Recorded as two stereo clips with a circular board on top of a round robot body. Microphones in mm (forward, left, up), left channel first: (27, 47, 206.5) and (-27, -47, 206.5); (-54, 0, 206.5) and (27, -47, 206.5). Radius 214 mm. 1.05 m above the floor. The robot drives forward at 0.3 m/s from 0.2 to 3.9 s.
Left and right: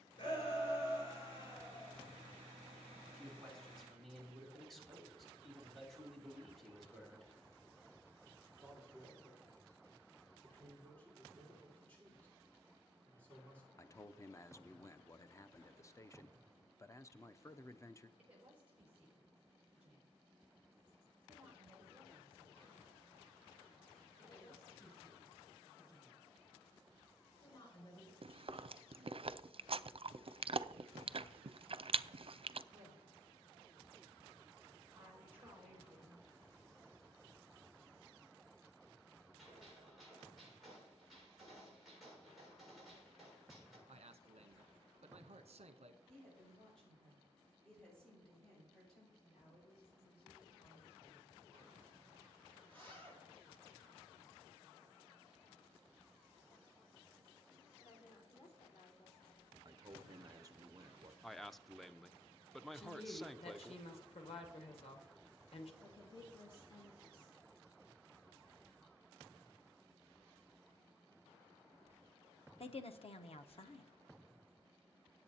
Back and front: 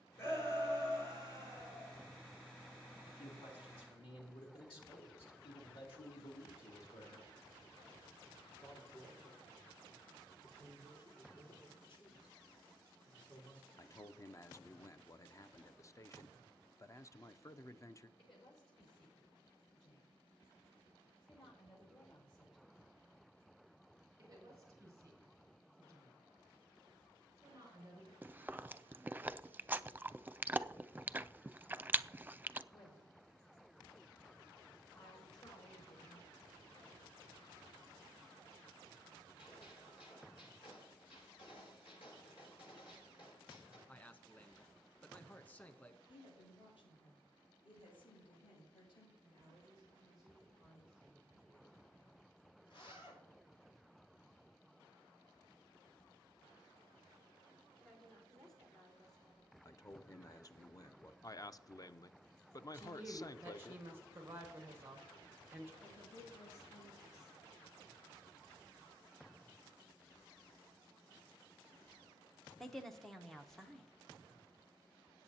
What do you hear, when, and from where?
0.2 s a shout: 95° left, 6 m
3.1 s a man speaking: 145° left, 3 m; by 7.3 s 150° left, 3 m
8.4 s a man speaking: 135° left, 4.5 m
13.8 s a man speaking: 110° left, 0.7 m
18.2 s a woman speaking: 165° left, 6 m
24.2 s a woman speaking: 25° left, 6 m
28.2 s chewing: 100° right, 0.5 m
32.7 s a woman speaking: 170° left, 5 m
39.4 s a gunshot: 150° left, 6.5 m
43.9 s a man speaking: 140° right, 0.9 m
46.1 s a woman speaking: 145° left, 6.5 m
49.2 s a woman speaking: 65° left, 5.5 m
52.6 s a zipper: 135° left, 6 m
57.8 s a woman speaking: 65° left, 3.5 m
59.6 s a man speaking: 165° right, 0.7 m
61.2 s a man speaking: 150° left, 0.7 m
62.7 s a woman speaking: 35° left, 1.6 m
65.8 s a woman speaking: 100° left, 2.5 m
72.6 s a woman speaking: 65° left, 1.1 m